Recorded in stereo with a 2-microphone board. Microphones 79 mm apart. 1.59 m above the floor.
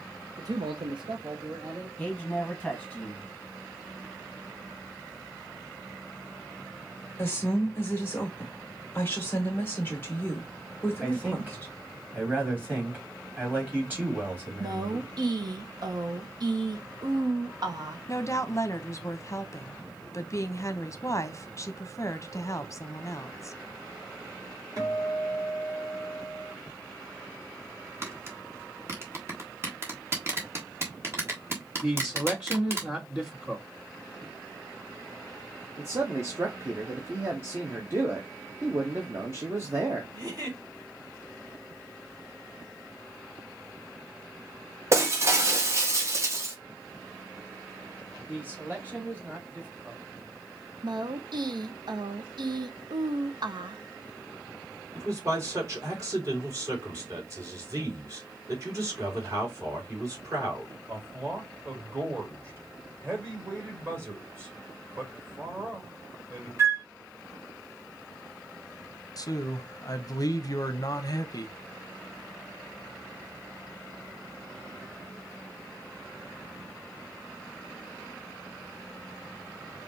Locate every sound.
0.4 s a man speaking: 45° right (ahead or behind), 0.6 m
2.0 s a man speaking: 5° right (ahead or behind), 1.3 m
7.2 s a woman speaking: 30° left (ahead or behind), 1.5 m
11.0 s a man speaking: 25° right (ahead or behind), 2.5 m
14.6 s a woman speaking: 55° right (ahead or behind), 0.9 m
18.1 s a woman speaking: 40° left (ahead or behind), 0.7 m
24.8 s a guitar: 50° right (ahead or behind), 2.5 m
28.0 s tapping: 30° right (ahead or behind), 1.4 m
31.8 s a man speaking: 20° right (ahead or behind), 1.5 m
35.8 s a man speaking: 35° right (ahead or behind), 0.8 m
40.1 s a giggle: 50° right (ahead or behind), 2.5 m
44.9 s breaking glass: 35° right (ahead or behind), 1.2 m
48.3 s a man speaking: 25° right (ahead or behind), 2.5 m
50.8 s a woman speaking: 60° right (ahead or behind), 0.6 m
55.0 s a man speaking: 40° right (ahead or behind), 3 m
60.9 s a man speaking: 35° right (ahead or behind), 3 m
66.6 s a flute: 35° right (ahead or behind), 1.0 m
69.2 s a man speaking: 50° left (ahead or behind), 0.6 m
75.6 s whispering: 60° right (ahead or behind), 2 m